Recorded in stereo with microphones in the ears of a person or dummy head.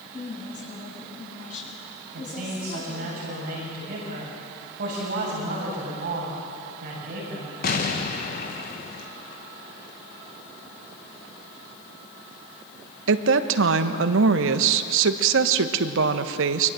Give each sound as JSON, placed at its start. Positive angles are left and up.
{"t": 0.1, "sound": "a woman speaking", "side_deg": 45, "distance_m": 7.5}
{"t": 2.1, "sound": "a man speaking", "side_deg": -50, "distance_m": 7.0}
{"t": 7.6, "sound": "an explosion", "side_deg": 45, "distance_m": 1.4}
{"t": 13.1, "sound": "a woman speaking", "side_deg": -75, "distance_m": 1.1}